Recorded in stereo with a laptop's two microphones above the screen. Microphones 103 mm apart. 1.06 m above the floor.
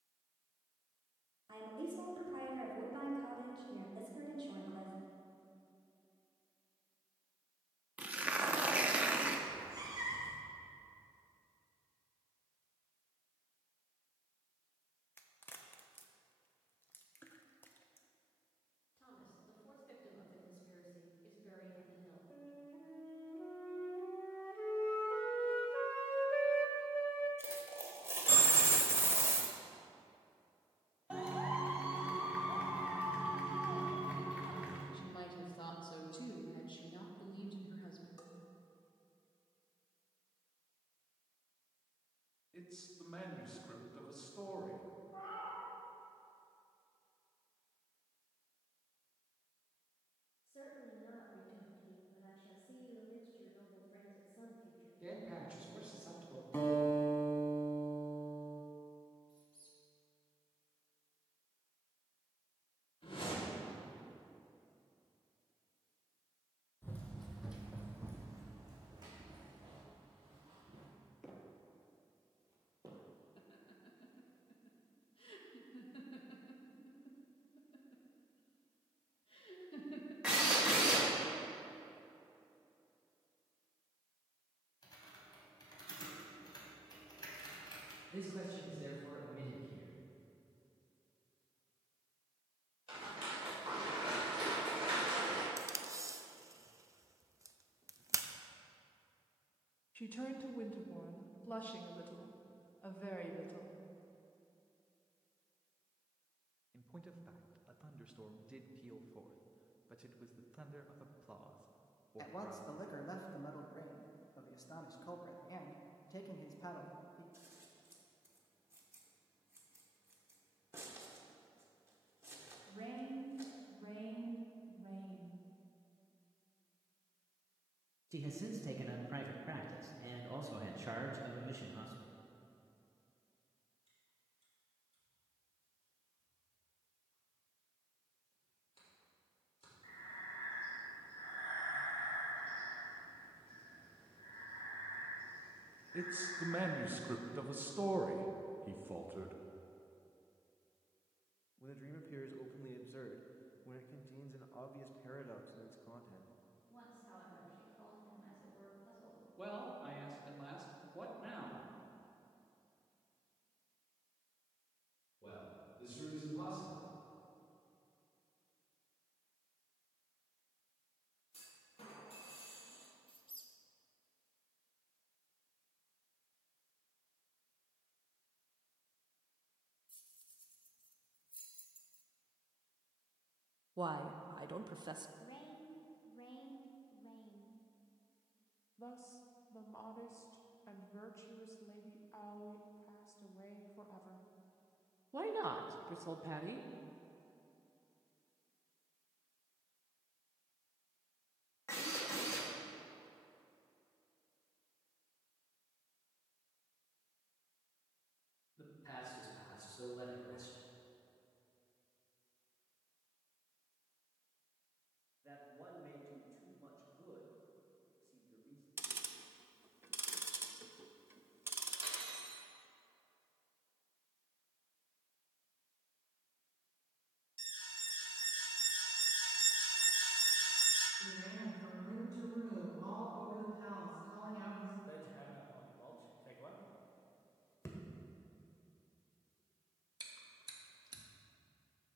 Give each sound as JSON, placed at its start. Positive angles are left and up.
{"t": 1.5, "sound": "a woman speaking", "side_deg": -50, "distance_m": 2.5}
{"t": 8.0, "sound": "tearing paper", "side_deg": -15, "distance_m": 0.8}
{"t": 9.5, "sound": "a cat meowing", "side_deg": -40, "distance_m": 1.2}
{"t": 15.2, "sound": "a crack", "side_deg": 20, "distance_m": 0.6}
{"t": 19.0, "sound": "a woman speaking", "side_deg": 15, "distance_m": 3.5}
{"t": 22.3, "sound": "a flute", "side_deg": 15, "distance_m": 0.8}
{"t": 27.4, "sound": "a dropped coin", "side_deg": -25, "distance_m": 0.8}
{"t": 31.1, "sound": "a clap", "side_deg": -15, "distance_m": 1.7}
{"t": 34.9, "sound": "a woman speaking", "side_deg": 50, "distance_m": 1.3}
{"t": 38.2, "sound": "a bell", "side_deg": 40, "distance_m": 1.2}
{"t": 42.5, "sound": "a man speaking", "side_deg": 5, "distance_m": 1.9}
{"t": 45.1, "sound": "a cat meowing", "side_deg": 50, "distance_m": 2.5}
{"t": 50.5, "sound": "a woman speaking", "side_deg": 70, "distance_m": 1.3}
{"t": 55.0, "sound": "a man speaking", "side_deg": -15, "distance_m": 1.6}
{"t": 56.5, "sound": "a guitar", "side_deg": 20, "distance_m": 1.8}
{"t": 59.3, "sound": "a squeak", "side_deg": 50, "distance_m": 2.5}
{"t": 63.0, "sound": "a whoosh", "side_deg": 65, "distance_m": 1.4}
{"t": 66.8, "sound": "running footsteps", "side_deg": 20, "distance_m": 1.5}
{"t": 71.2, "sound": "footsteps", "side_deg": 0, "distance_m": 1.4}
{"t": 73.4, "sound": "laughter", "side_deg": 65, "distance_m": 1.3}
{"t": 80.2, "sound": "a drill", "side_deg": -15, "distance_m": 1.9}
{"t": 84.8, "sound": "typing on a keyboard", "side_deg": 45, "distance_m": 2.0}
{"t": 88.1, "sound": "a man speaking", "side_deg": -20, "distance_m": 1.6}
{"t": 92.9, "sound": "a rattle", "side_deg": -65, "distance_m": 3.0}
{"t": 95.6, "sound": "tape being pulled", "side_deg": -30, "distance_m": 0.5}
{"t": 100.0, "sound": "a woman speaking", "side_deg": 15, "distance_m": 1.1}
{"t": 106.7, "sound": "a man speaking", "side_deg": -10, "distance_m": 0.8}
{"t": 112.2, "sound": "a man speaking", "side_deg": 35, "distance_m": 0.8}
{"t": 117.3, "sound": "scissors", "side_deg": -25, "distance_m": 1.0}
{"t": 122.7, "sound": "a woman speaking", "side_deg": -65, "distance_m": 1.2}
{"t": 128.1, "sound": "a man speaking", "side_deg": -30, "distance_m": 0.7}
{"t": 133.9, "sound": "chewing", "side_deg": 65, "distance_m": 3.5}
{"t": 139.8, "sound": "breathing", "side_deg": 60, "distance_m": 1.8}
{"t": 145.9, "sound": "a man speaking", "side_deg": -20, "distance_m": 0.7}
{"t": 151.6, "sound": "a man speaking", "side_deg": 25, "distance_m": 0.5}
{"t": 156.7, "sound": "a woman speaking", "side_deg": 25, "distance_m": 3.0}
{"t": 159.4, "sound": "a man speaking", "side_deg": -5, "distance_m": 1.3}
{"t": 165.2, "sound": "a man speaking", "side_deg": 60, "distance_m": 3.5}
{"t": 171.3, "sound": "a clunk", "side_deg": 80, "distance_m": 1.6}
{"t": 173.1, "sound": "a squeak", "side_deg": 55, "distance_m": 0.8}
{"t": 179.9, "sound": "keys jangling", "side_deg": 55, "distance_m": 1.0}
{"t": 183.8, "sound": "a woman speaking", "side_deg": -45, "distance_m": 0.6}
{"t": 185.2, "sound": "a woman speaking", "side_deg": 55, "distance_m": 0.7}
{"t": 188.8, "sound": "a woman speaking", "side_deg": 30, "distance_m": 1.0}
{"t": 195.1, "sound": "a woman speaking", "side_deg": -30, "distance_m": 0.6}
{"t": 201.7, "sound": "a drill", "side_deg": 30, "distance_m": 1.0}
{"t": 208.6, "sound": "a man speaking", "side_deg": 35, "distance_m": 2.5}
{"t": 215.2, "sound": "a man speaking", "side_deg": -30, "distance_m": 1.4}
{"t": 218.8, "sound": "ticking", "side_deg": -25, "distance_m": 0.5}
{"t": 221.8, "sound": "cutlery clinking", "side_deg": -55, "distance_m": 1.6}
{"t": 227.4, "sound": "an alarm", "side_deg": 55, "distance_m": 0.8}
{"t": 231.0, "sound": "a woman speaking", "side_deg": -40, "distance_m": 3.0}
{"t": 234.9, "sound": "hammering", "side_deg": 30, "distance_m": 1.5}
{"t": 240.0, "sound": "chewing", "side_deg": -45, "distance_m": 0.8}